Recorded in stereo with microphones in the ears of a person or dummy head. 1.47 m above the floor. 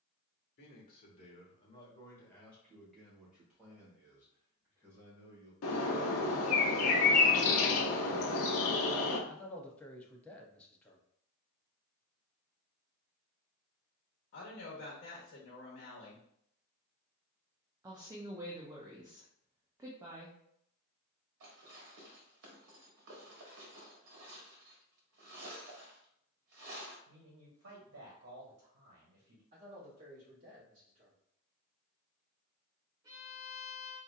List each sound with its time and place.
0.6 s a man speaking: 50° left (ahead or behind), 1.1 m; by 5.5 s 20° right (ahead or behind), 2.5 m
5.6 s a bird: 75° left (ahead or behind), 0.9 m
9.3 s a man speaking: 5° left (ahead or behind), 0.7 m
14.3 s a woman speaking: 50° left (ahead or behind), 1.1 m
17.8 s a woman speaking: 20° right (ahead or behind), 0.6 m
21.4 s dishes clattering: 65° right (ahead or behind), 1.2 m
27.1 s a man speaking: 70° right (ahead or behind), 1.3 m
29.5 s a man speaking: 40° right (ahead or behind), 1.7 m
33.0 s a violin: 25° right (ahead or behind), 1.3 m